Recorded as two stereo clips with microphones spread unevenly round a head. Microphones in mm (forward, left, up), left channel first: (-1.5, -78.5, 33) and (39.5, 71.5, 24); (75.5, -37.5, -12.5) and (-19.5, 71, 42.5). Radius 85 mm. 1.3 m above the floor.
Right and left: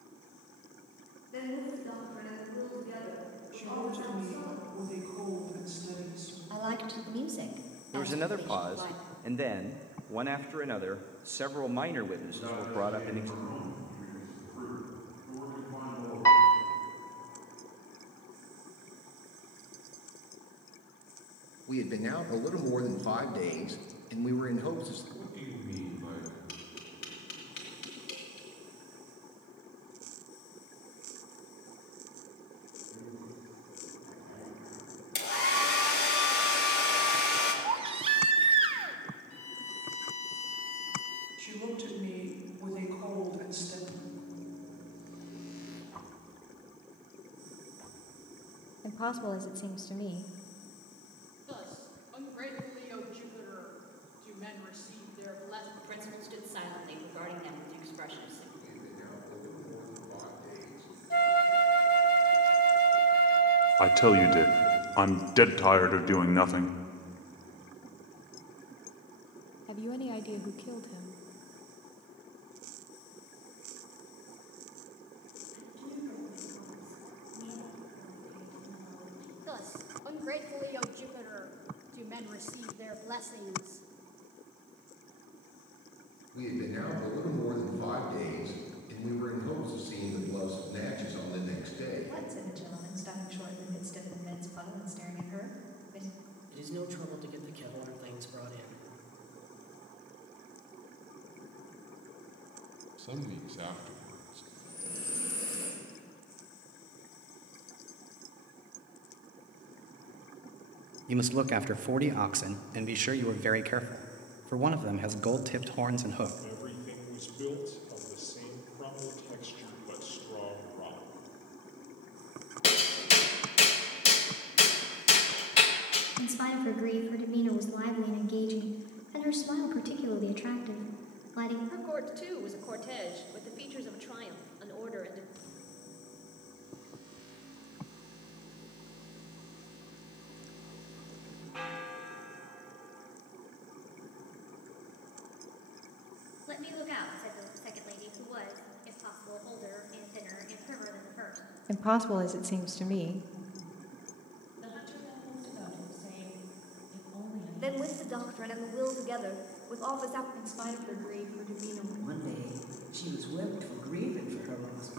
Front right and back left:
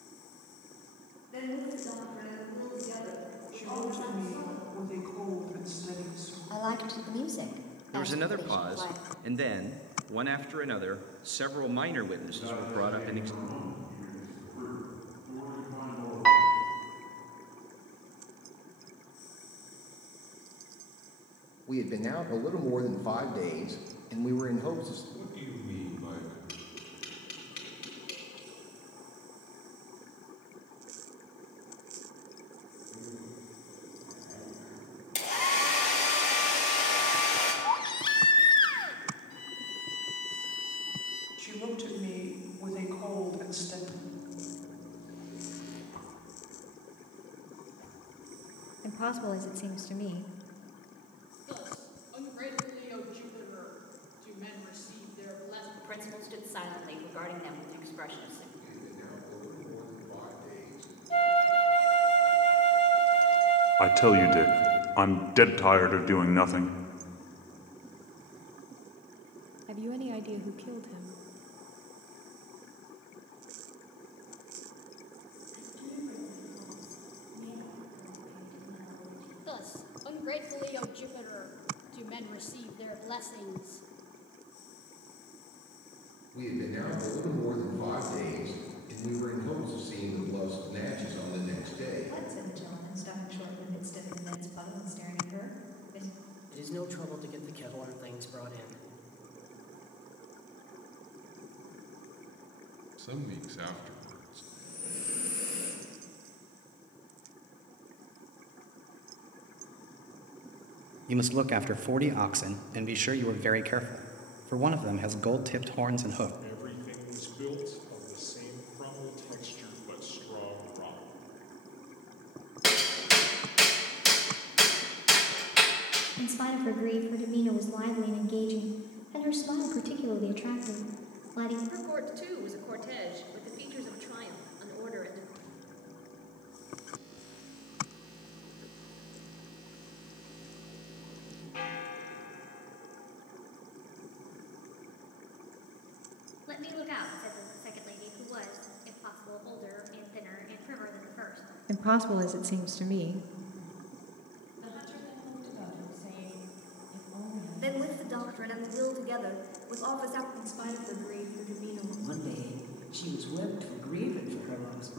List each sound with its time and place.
1.3 s a woman speaking: 75° right, 3.5 m
3.5 s a woman speaking: 35° left, 3 m
6.5 s a woman speaking: 15° left, 2 m
7.9 s a man speaking: 150° left, 0.5 m
12.3 s a man speaking: 35° right, 7 m
16.2 s a piano: 165° right, 1.1 m
21.7 s a man speaking: 120° right, 1.2 m
25.1 s a man speaking: straight ahead, 4 m
26.5 s tapping: 90° right, 3 m
32.9 s a man speaking: 70° right, 6 m
35.1 s a hair dryer: 85° right, 1.9 m
37.6 s a baby crying: 15° left, 0.7 m
39.3 s a violin: 55° right, 2 m
41.4 s a woman speaking: 20° left, 4.5 m
43.9 s a microwave: 75° right, 2 m
45.9 s a whoosh: 10° right, 1.7 m
48.8 s a woman speaking: 40° right, 0.8 m
51.5 s a woman speaking: 20° right, 3.5 m
55.8 s a woman speaking: 25° left, 2.5 m
58.6 s a man speaking: 80° right, 5.5 m
61.1 s a flute: 115° right, 0.7 m
63.8 s a man speaking: 45° right, 0.6 m
69.7 s a woman speaking: 165° right, 0.6 m
75.5 s a woman speaking: 55° right, 7 m
79.5 s a woman speaking: straight ahead, 1.2 m
86.3 s a man speaking: 100° right, 3.5 m
92.1 s a woman speaking: 10° right, 4.5 m
96.5 s a man speaking: 30° left, 2 m
103.0 s a man speaking: 130° left, 1.1 m
104.5 s breathing: 45° right, 2.5 m
111.1 s a man speaking: 90° left, 0.6 m
116.4 s a man speaking: 60° right, 1.7 m
122.6 s hammering: 155° right, 0.7 m
126.2 s a woman speaking: 95° right, 1.8 m
131.7 s a woman speaking: 165° left, 1.3 m
135.3 s a microwave: 10° left, 4.5 m
141.5 s a bell: 15° right, 0.9 m
146.5 s a woman speaking: 65° right, 1.9 m
151.7 s a woman speaking: 165° left, 0.6 m
154.6 s a woman speaking: 50° right, 5.5 m
157.6 s a woman speaking: 160° left, 1.3 m
160.3 s a woman speaking: 10° right, 3 m
162.0 s a woman speaking: straight ahead, 2.5 m